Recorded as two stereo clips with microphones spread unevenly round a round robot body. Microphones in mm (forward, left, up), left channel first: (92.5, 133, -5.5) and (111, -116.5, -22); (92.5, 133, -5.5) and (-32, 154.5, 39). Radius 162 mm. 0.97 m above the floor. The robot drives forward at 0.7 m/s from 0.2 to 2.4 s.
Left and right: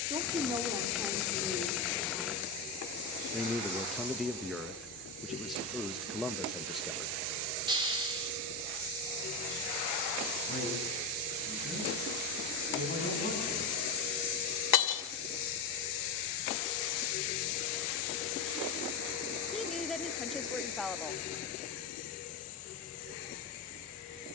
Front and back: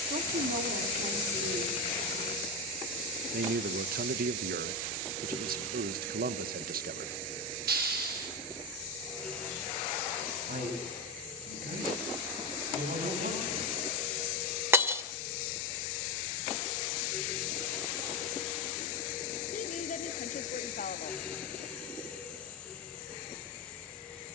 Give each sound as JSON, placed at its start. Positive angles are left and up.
{"t": 0.1, "sound": "a woman speaking", "azimuth_deg": -165, "distance_m": 1.4}
{"t": 3.3, "sound": "a man speaking", "azimuth_deg": -175, "distance_m": 0.5}
{"t": 7.7, "sound": "a hiss", "azimuth_deg": -160, "distance_m": 3.0}
{"t": 10.5, "sound": "a man speaking", "azimuth_deg": 165, "distance_m": 7.5}
{"t": 14.7, "sound": "breaking glass", "azimuth_deg": 100, "distance_m": 2.0}
{"t": 19.5, "sound": "a woman speaking", "azimuth_deg": 5, "distance_m": 1.4}